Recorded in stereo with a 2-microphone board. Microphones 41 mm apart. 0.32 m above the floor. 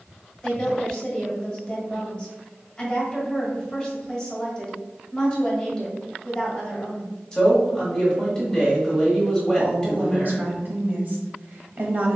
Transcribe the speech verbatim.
They built their city over those dead bones, and after her who first the place selected, Mantua named it without other own. So on the appointed day the lady was wed all to the, the Mayor. And not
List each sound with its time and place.
0.4 s a woman speaking: 25° left (ahead or behind), 1.5 m
7.3 s a man speaking: 15° left (ahead or behind), 1.2 m
9.6 s a woman speaking: 45° right (ahead or behind), 1.1 m